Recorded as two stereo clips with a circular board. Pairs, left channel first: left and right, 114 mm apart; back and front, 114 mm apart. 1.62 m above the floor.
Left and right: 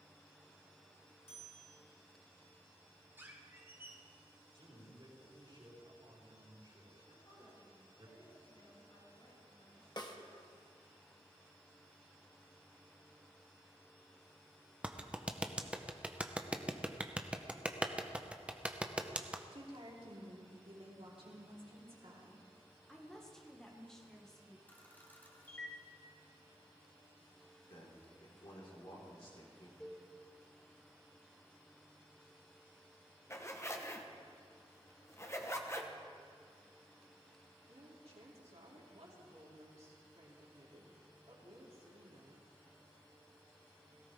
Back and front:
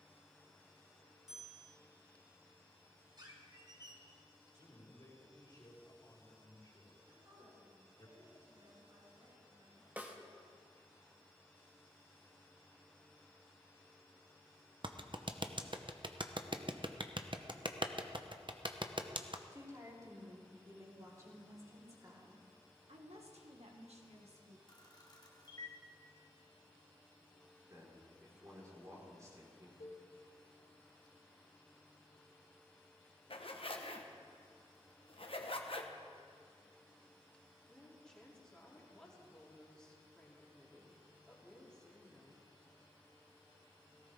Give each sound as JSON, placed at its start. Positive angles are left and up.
{"t": 1.3, "sound": "a bell", "azimuth_deg": 85, "distance_m": 6.0}
{"t": 3.2, "sound": "a squeak", "azimuth_deg": -25, "distance_m": 2.0}
{"t": 4.5, "sound": "a man speaking", "azimuth_deg": -130, "distance_m": 4.0}
{"t": 7.1, "sound": "a woman speaking", "azimuth_deg": 50, "distance_m": 6.0}
{"t": 10.0, "sound": "a snare drum", "azimuth_deg": 65, "distance_m": 1.2}
{"t": 14.8, "sound": "a clap", "azimuth_deg": -15, "distance_m": 0.7}
{"t": 19.5, "sound": "a woman speaking", "azimuth_deg": -60, "distance_m": 3.5}
{"t": 22.9, "sound": "a woman speaking", "azimuth_deg": 5, "distance_m": 1.6}
{"t": 24.7, "sound": "a camera shutter", "azimuth_deg": 155, "distance_m": 2.0}
{"t": 27.7, "sound": "a man speaking", "azimuth_deg": 60, "distance_m": 4.0}
{"t": 29.8, "sound": "a cowbell", "azimuth_deg": 170, "distance_m": 1.7}
{"t": 33.3, "sound": "a zipper", "azimuth_deg": 155, "distance_m": 1.1}
{"t": 37.7, "sound": "a woman speaking", "azimuth_deg": -95, "distance_m": 3.0}